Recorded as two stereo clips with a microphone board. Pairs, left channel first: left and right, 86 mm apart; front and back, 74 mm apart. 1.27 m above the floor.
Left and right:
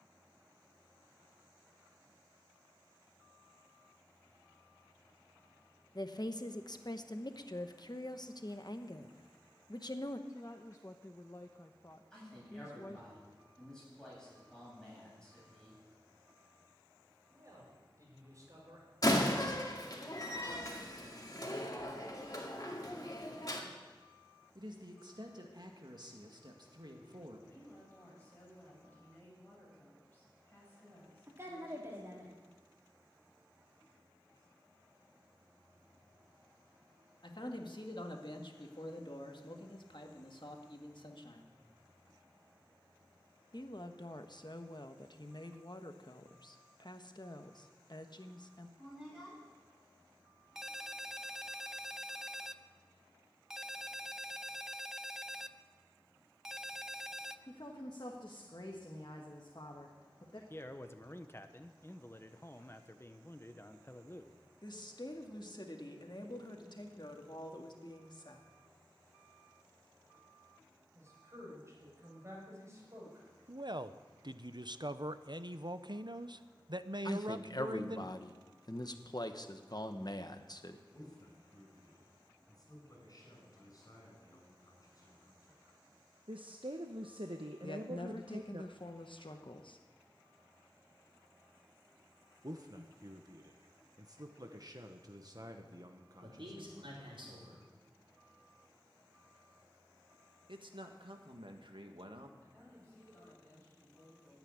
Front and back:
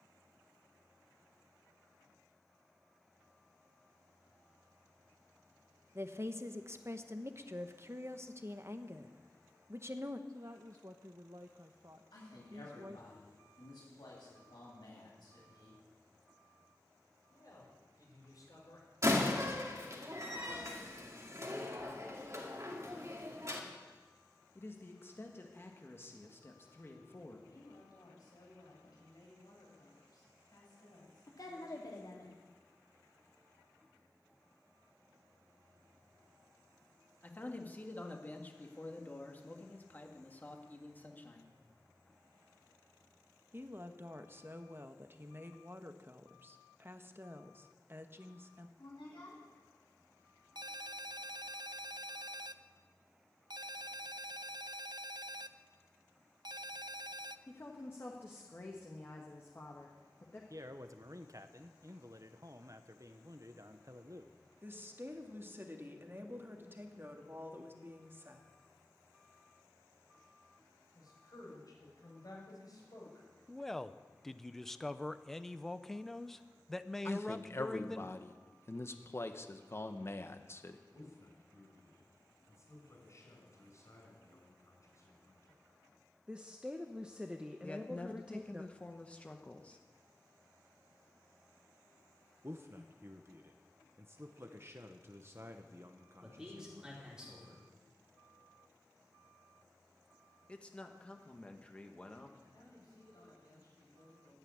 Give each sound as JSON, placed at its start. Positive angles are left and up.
{"t": 6.0, "sound": "a woman speaking", "azimuth_deg": 130, "distance_m": 1.0}
{"t": 10.3, "sound": "a woman speaking", "azimuth_deg": 145, "distance_m": 0.7}
{"t": 12.1, "sound": "a man speaking", "azimuth_deg": 10, "distance_m": 10.0}
{"t": 17.3, "sound": "a man speaking", "azimuth_deg": -35, "distance_m": 6.5}
{"t": 19.0, "sound": "a door slam", "azimuth_deg": 135, "distance_m": 2.0}
{"t": 24.6, "sound": "a man speaking", "azimuth_deg": -55, "distance_m": 1.8}
{"t": 27.5, "sound": "a woman speaking", "azimuth_deg": 20, "distance_m": 8.0}
{"t": 31.3, "sound": "a woman speaking", "azimuth_deg": -30, "distance_m": 3.5}
{"t": 37.2, "sound": "a man speaking", "azimuth_deg": 65, "distance_m": 1.8}
{"t": 43.5, "sound": "a woman speaking", "azimuth_deg": 125, "distance_m": 1.1}
{"t": 48.8, "sound": "a woman speaking", "azimuth_deg": -10, "distance_m": 9.5}
{"t": 50.5, "sound": "a ringtone", "azimuth_deg": -175, "distance_m": 0.5}
{"t": 57.5, "sound": "a woman speaking", "azimuth_deg": 55, "distance_m": 1.5}
{"t": 60.5, "sound": "a man speaking", "azimuth_deg": 145, "distance_m": 0.9}
{"t": 64.6, "sound": "a woman speaking", "azimuth_deg": 120, "distance_m": 1.9}
{"t": 71.0, "sound": "a woman speaking", "azimuth_deg": -30, "distance_m": 5.5}
{"t": 73.5, "sound": "a man speaking", "azimuth_deg": -85, "distance_m": 0.6}
{"t": 77.0, "sound": "a man speaking", "azimuth_deg": 55, "distance_m": 1.1}
{"t": 80.9, "sound": "a man speaking", "azimuth_deg": 45, "distance_m": 6.5}
{"t": 86.3, "sound": "a woman speaking", "azimuth_deg": -105, "distance_m": 0.9}
{"t": 87.6, "sound": "a woman speaking", "azimuth_deg": 75, "distance_m": 0.9}
{"t": 92.4, "sound": "a man speaking", "azimuth_deg": -125, "distance_m": 1.0}
{"t": 96.2, "sound": "a man speaking", "azimuth_deg": -100, "distance_m": 4.5}
{"t": 100.5, "sound": "a man speaking", "azimuth_deg": -75, "distance_m": 1.5}
{"t": 102.4, "sound": "a man speaking", "azimuth_deg": 20, "distance_m": 9.5}